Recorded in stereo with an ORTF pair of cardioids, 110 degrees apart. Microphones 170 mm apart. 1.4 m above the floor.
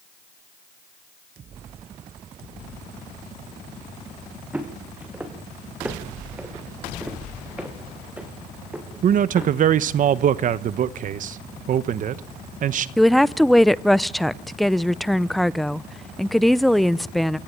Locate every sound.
4.5 s footsteps: 10° right, 5 m
9.0 s a man speaking: 50° right, 1.0 m
13.0 s a woman speaking: straight ahead, 0.6 m